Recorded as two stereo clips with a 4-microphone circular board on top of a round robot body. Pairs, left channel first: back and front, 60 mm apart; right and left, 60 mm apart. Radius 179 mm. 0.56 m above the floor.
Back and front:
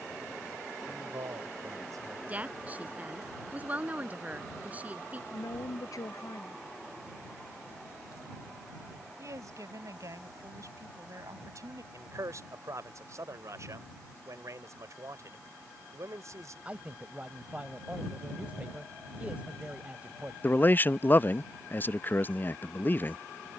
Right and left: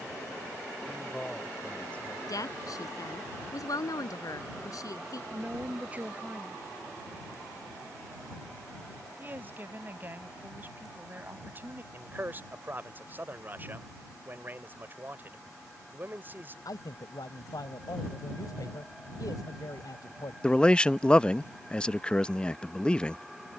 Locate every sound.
0.9 s a man speaking: 5° right; by 2.2 s 20° right
2.3 s a woman speaking: 65° right
5.3 s a woman speaking: 160° left
9.2 s a woman speaking: 30° left
11.9 s a man speaking: 30° left
16.6 s a man speaking: 70° right
20.4 s a man speaking: 155° right